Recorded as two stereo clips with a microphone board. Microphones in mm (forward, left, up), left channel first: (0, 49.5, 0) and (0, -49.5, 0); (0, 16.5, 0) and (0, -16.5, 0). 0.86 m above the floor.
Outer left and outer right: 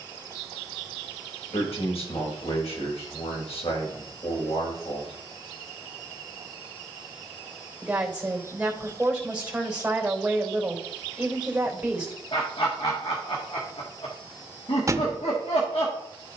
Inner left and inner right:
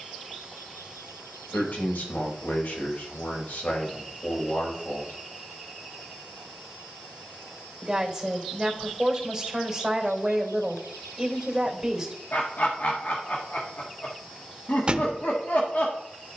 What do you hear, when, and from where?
1.5 s a man speaking: 80° left, 4 m
7.8 s a woman speaking: 15° right (ahead or behind), 3 m
12.3 s laughter: 70° left (ahead or behind), 1.6 m
14.9 s a thud: 30° right (ahead or behind), 0.6 m